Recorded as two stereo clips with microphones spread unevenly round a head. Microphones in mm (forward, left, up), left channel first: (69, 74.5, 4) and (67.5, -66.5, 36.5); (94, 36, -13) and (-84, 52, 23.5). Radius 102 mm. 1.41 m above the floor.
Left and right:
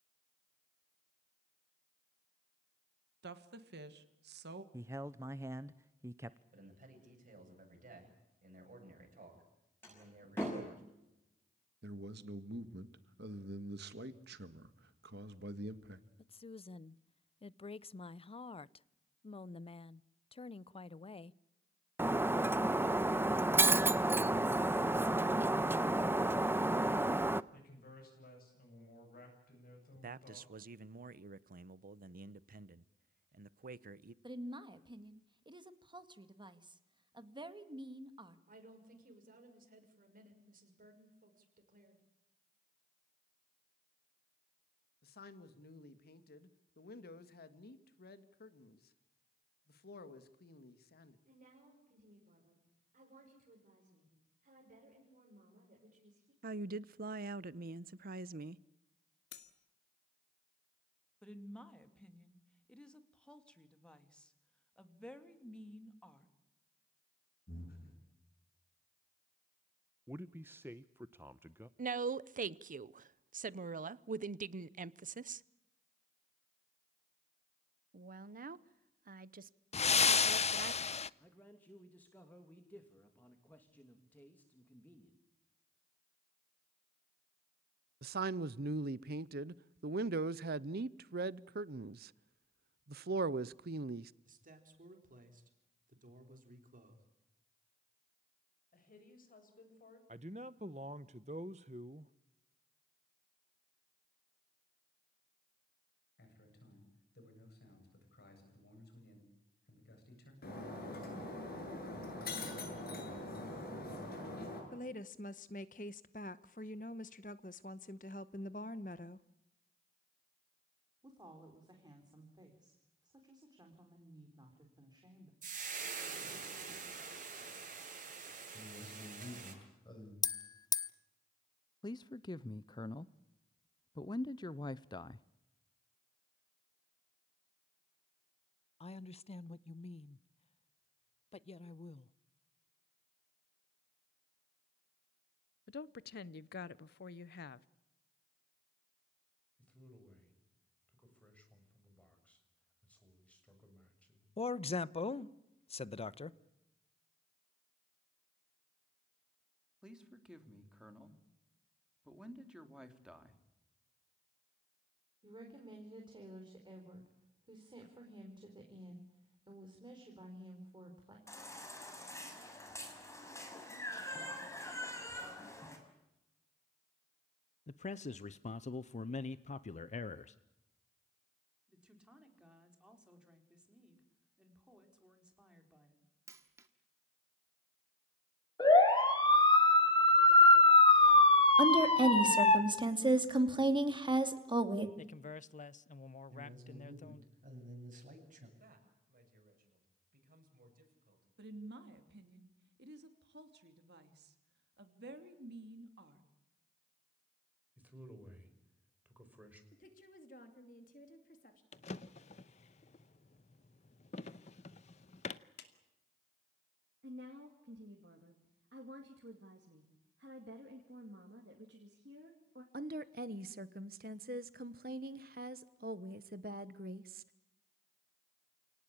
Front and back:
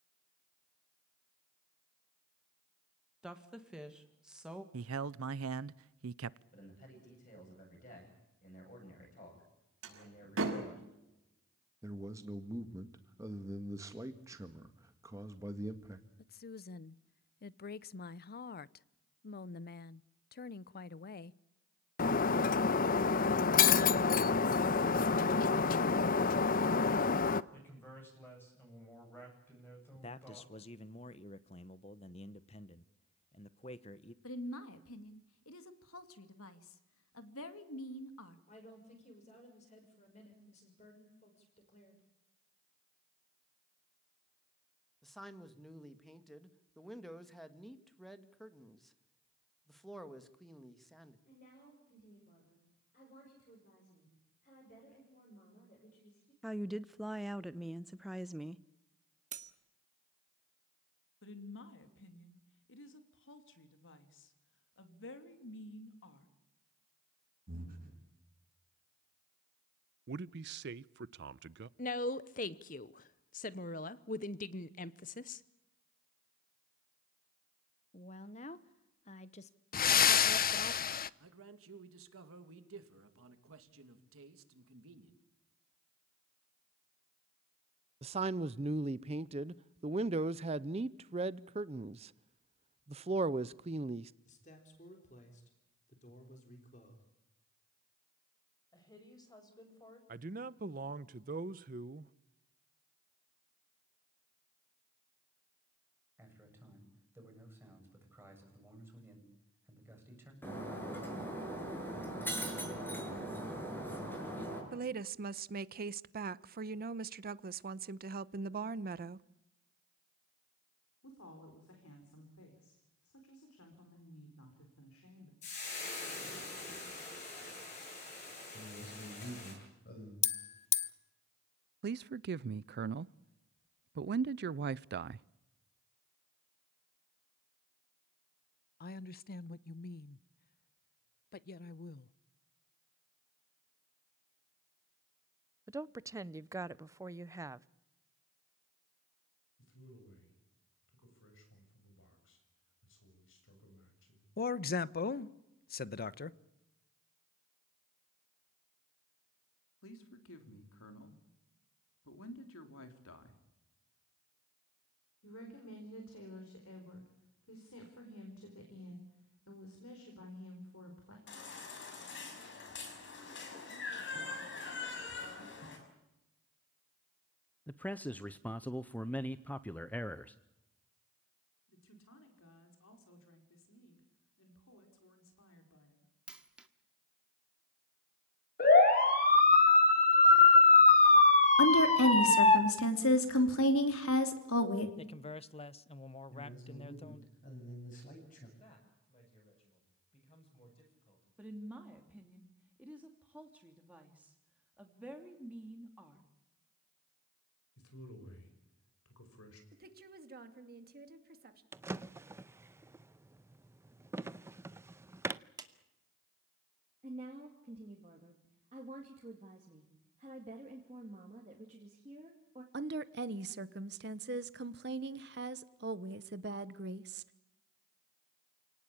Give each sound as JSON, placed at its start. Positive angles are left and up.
{"t": 3.2, "sound": "a woman speaking", "azimuth_deg": -95, "distance_m": 1.9}
{"t": 4.7, "sound": "a man speaking", "azimuth_deg": -170, "distance_m": 0.7}
{"t": 6.5, "sound": "a man speaking", "azimuth_deg": -60, "distance_m": 9.0}
{"t": 9.8, "sound": "a door slam", "azimuth_deg": 170, "distance_m": 6.5}
{"t": 11.8, "sound": "a man speaking", "azimuth_deg": -110, "distance_m": 1.6}
{"t": 16.2, "sound": "a woman speaking", "azimuth_deg": 35, "distance_m": 0.7}
{"t": 22.0, "sound": "breaking glass", "azimuth_deg": -45, "distance_m": 0.6}
{"t": 27.5, "sound": "a man speaking", "azimuth_deg": 75, "distance_m": 9.0}
{"t": 29.9, "sound": "a man speaking", "azimuth_deg": -70, "distance_m": 0.8}
{"t": 34.2, "sound": "a woman speaking", "azimuth_deg": -35, "distance_m": 2.0}
{"t": 38.5, "sound": "a woman speaking", "azimuth_deg": -65, "distance_m": 6.0}
{"t": 45.0, "sound": "a man speaking", "azimuth_deg": 85, "distance_m": 1.9}
{"t": 51.3, "sound": "a woman speaking", "azimuth_deg": -60, "distance_m": 7.0}
{"t": 56.4, "sound": "a woman speaking", "azimuth_deg": -100, "distance_m": 0.6}
{"t": 59.3, "sound": "cutlery clinking", "azimuth_deg": 130, "distance_m": 1.7}
{"t": 61.2, "sound": "a woman speaking", "azimuth_deg": 5, "distance_m": 3.0}
{"t": 67.5, "sound": "breathing", "azimuth_deg": 135, "distance_m": 7.0}
{"t": 70.1, "sound": "a man speaking", "azimuth_deg": -165, "distance_m": 0.6}
{"t": 71.8, "sound": "a woman speaking", "azimuth_deg": -55, "distance_m": 0.8}
{"t": 77.9, "sound": "a woman speaking", "azimuth_deg": -65, "distance_m": 1.0}
{"t": 79.7, "sound": "breathing", "azimuth_deg": 40, "distance_m": 0.7}
{"t": 81.2, "sound": "a man speaking", "azimuth_deg": 170, "distance_m": 2.5}
{"t": 88.0, "sound": "a man speaking", "azimuth_deg": -120, "distance_m": 0.6}
{"t": 94.2, "sound": "a man speaking", "azimuth_deg": -65, "distance_m": 4.0}
{"t": 98.7, "sound": "a woman speaking", "azimuth_deg": 65, "distance_m": 6.0}
{"t": 100.1, "sound": "a man speaking", "azimuth_deg": -140, "distance_m": 0.6}
{"t": 106.2, "sound": "a man speaking", "azimuth_deg": 95, "distance_m": 8.0}
{"t": 110.4, "sound": "breaking glass", "azimuth_deg": 75, "distance_m": 7.0}
{"t": 114.7, "sound": "a woman speaking", "azimuth_deg": 150, "distance_m": 0.7}
{"t": 121.0, "sound": "a woman speaking", "azimuth_deg": -30, "distance_m": 4.0}
{"t": 125.4, "sound": "frying", "azimuth_deg": -65, "distance_m": 8.0}
{"t": 128.5, "sound": "a man speaking", "azimuth_deg": 30, "distance_m": 7.5}
{"t": 130.2, "sound": "a bell", "azimuth_deg": 30, "distance_m": 1.0}
{"t": 131.8, "sound": "a man speaking", "azimuth_deg": 140, "distance_m": 0.5}
{"t": 138.8, "sound": "a woman speaking", "azimuth_deg": 35, "distance_m": 0.7}
{"t": 145.7, "sound": "a woman speaking", "azimuth_deg": 100, "distance_m": 0.6}
{"t": 149.6, "sound": "a man speaking", "azimuth_deg": 5, "distance_m": 7.0}
{"t": 154.4, "sound": "a man speaking", "azimuth_deg": 35, "distance_m": 0.8}
{"t": 159.8, "sound": "a man speaking", "azimuth_deg": -5, "distance_m": 3.0}
{"t": 165.2, "sound": "a woman speaking", "azimuth_deg": -35, "distance_m": 4.5}
{"t": 171.3, "sound": "a baby crying", "azimuth_deg": 15, "distance_m": 6.5}
{"t": 177.7, "sound": "a man speaking", "azimuth_deg": 70, "distance_m": 0.8}
{"t": 181.7, "sound": "a woman speaking", "azimuth_deg": -5, "distance_m": 5.0}
{"t": 186.3, "sound": "a dropped coin", "azimuth_deg": -120, "distance_m": 1.0}
{"t": 188.6, "sound": "a siren", "azimuth_deg": 30, "distance_m": 6.0}
{"t": 191.6, "sound": "a woman speaking", "azimuth_deg": -35, "distance_m": 3.0}
{"t": 195.0, "sound": "a man speaking", "azimuth_deg": 55, "distance_m": 0.9}
{"t": 196.3, "sound": "a man speaking", "azimuth_deg": -60, "distance_m": 8.0}
{"t": 198.6, "sound": "a man speaking", "azimuth_deg": -70, "distance_m": 7.0}
{"t": 201.4, "sound": "a woman speaking", "azimuth_deg": -100, "distance_m": 3.0}
{"t": 207.8, "sound": "a man speaking", "azimuth_deg": -15, "distance_m": 5.5}
{"t": 209.7, "sound": "a woman speaking", "azimuth_deg": 140, "distance_m": 2.5}
{"t": 211.7, "sound": "a drawer", "azimuth_deg": 130, "distance_m": 0.6}
{"t": 215.6, "sound": "a clap", "azimuth_deg": 105, "distance_m": 2.5}
{"t": 217.0, "sound": "a woman speaking", "azimuth_deg": -120, "distance_m": 2.5}
{"t": 222.7, "sound": "a woman speaking", "azimuth_deg": -140, "distance_m": 1.0}